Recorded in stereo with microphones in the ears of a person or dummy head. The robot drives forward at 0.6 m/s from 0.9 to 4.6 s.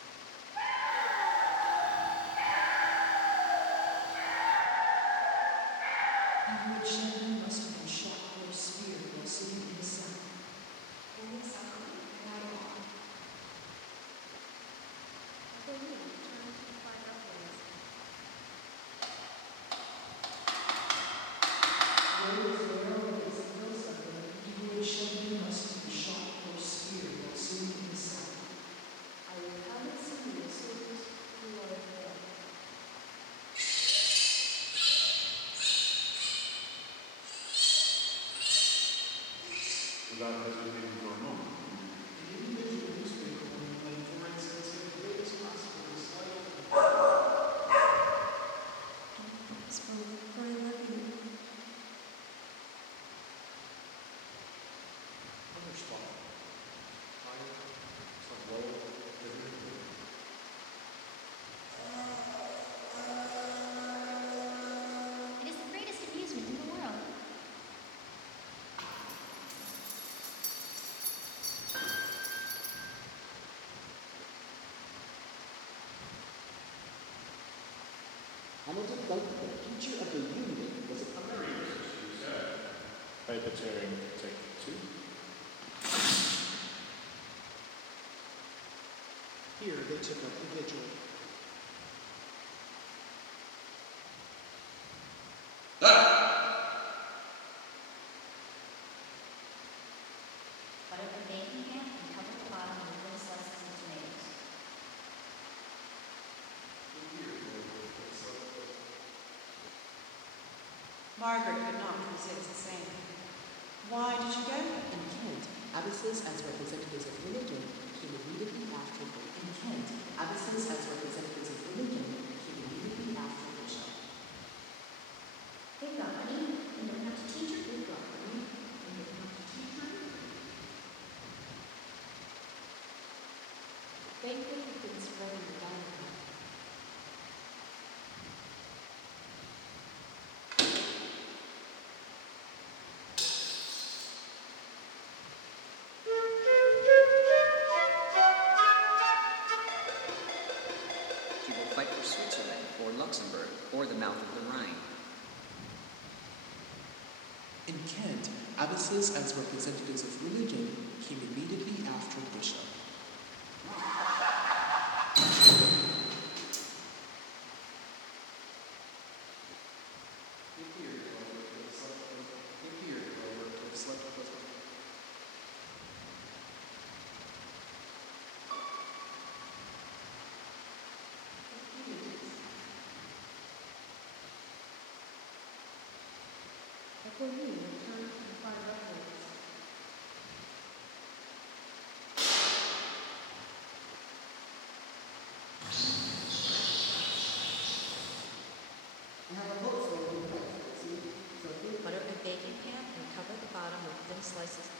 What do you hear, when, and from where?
0.6 s a dog barking: 5° right (ahead or behind), 1.9 m; by 6.4 s centre (ahead or behind), 4 m
6.5 s a woman speaking: 75° right (ahead or behind), 1.3 m
11.1 s a woman speaking: 40° right (ahead or behind), 2.5 m
15.5 s a woman speaking: 85° right, 0.8 m
19.0 s typing on a keyboard: 65° right (ahead or behind), 0.8 m
22.1 s a woman speaking: 30° right (ahead or behind), 1.4 m
24.4 s a woman speaking: 10° left (ahead or behind), 2 m
29.3 s a woman speaking: 20° left (ahead or behind), 1.1 m
33.5 s a bird: 25° right (ahead or behind), 0.7 m
40.1 s a man speaking: 45° right (ahead or behind), 1.2 m
42.1 s a man speaking: centre (ahead or behind), 2 m
46.7 s a shout: 60° left (ahead or behind), 0.8 m
49.1 s a woman speaking: 75° right (ahead or behind), 0.8 m
55.5 s a man speaking: 50° right (ahead or behind), 1.0 m
61.7 s a blender: 65° right (ahead or behind), 2.0 m
65.4 s a woman speaking: centre (ahead or behind), 0.8 m
68.8 s a zipper: 65° right (ahead or behind), 1.4 m
71.7 s a piano: 20° right (ahead or behind), 2 m
78.7 s a man speaking: 35° right (ahead or behind), 0.6 m
81.2 s a man speaking: 10° left (ahead or behind), 1.4 m
83.3 s tearing paper: 10° left (ahead or behind), 0.5 m
89.6 s a man speaking: 30° right (ahead or behind), 0.5 m
95.8 s a shout: 60° right (ahead or behind), 0.8 m
100.9 s a woman speaking: 10° right (ahead or behind), 1.5 m
106.9 s a man speaking: 15° left (ahead or behind), 1.7 m
111.2 s a woman speaking: 5° right (ahead or behind), 0.9 m
114.9 s a woman speaking: 30° right (ahead or behind), 0.7 m
119.3 s a woman speaking: 10° right (ahead or behind), 1.1 m
125.8 s a woman speaking: 20° right (ahead or behind), 1.6 m
127.7 s a woman speaking: 25° left (ahead or behind), 0.9 m
134.1 s a woman speaking: 35° right (ahead or behind), 1.0 m
140.5 s a door slam: 65° right (ahead or behind), 0.5 m
143.2 s cutlery clinking: 5° left (ahead or behind), 1.9 m
146.1 s a flute: 45° right (ahead or behind), 0.7 m
149.7 s a ringtone: 40° right (ahead or behind), 1.6 m
151.4 s a man speaking: 60° right (ahead or behind), 0.5 m
157.7 s a woman speaking: 65° right (ahead or behind), 0.7 m
163.6 s laughter: 20° right (ahead or behind), 0.6 m
165.2 s dripping: 60° right (ahead or behind), 0.8 m
170.6 s a man speaking: centre (ahead or behind), 1.0 m
172.6 s a man speaking: 85° right, 0.7 m
178.5 s a piano: 60° right (ahead or behind), 1.2 m
181.5 s a woman speaking: 15° right (ahead or behind), 2.5 m
187.0 s a woman speaking: 55° right (ahead or behind), 0.6 m
192.2 s a gunshot: 30° right (ahead or behind), 1.8 m
195.6 s a bird: 25° left (ahead or behind), 1.6 m
199.3 s a man speaking: 45° left (ahead or behind), 1.7 m
201.8 s a woman speaking: 15° right (ahead or behind), 0.6 m